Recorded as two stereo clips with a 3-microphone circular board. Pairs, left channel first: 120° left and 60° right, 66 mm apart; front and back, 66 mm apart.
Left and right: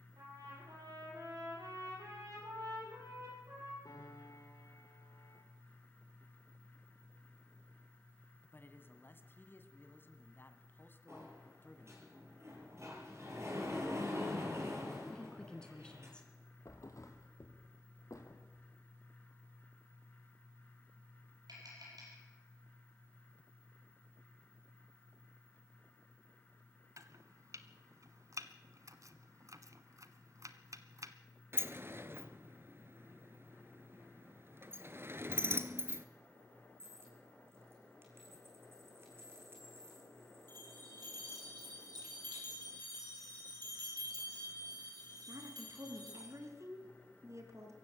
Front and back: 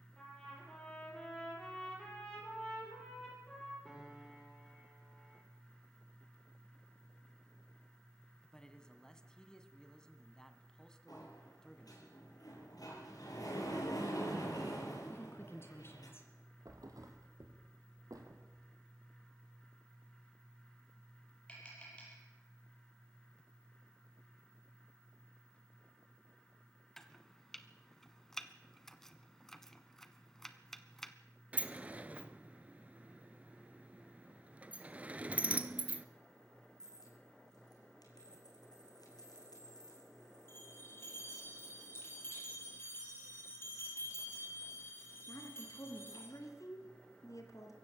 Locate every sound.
0.2 s a trumpet: 80° right, 7 m
3.9 s a piano: 90° left, 8 m
8.5 s a man speaking: 75° left, 1.6 m
11.1 s a sliding door: 15° right, 5 m
15.1 s a woman speaking: 45° left, 2.5 m
16.6 s a thud: 155° left, 3 m
21.5 s tapping: 70° right, 6.5 m
27.0 s chopping: 85° right, 1.1 m
31.5 s a sliding door: 110° right, 1.0 m
36.8 s a dropped coin: 5° right, 3.5 m
40.5 s a bell: 50° right, 7 m
45.3 s a woman speaking: 25° right, 3 m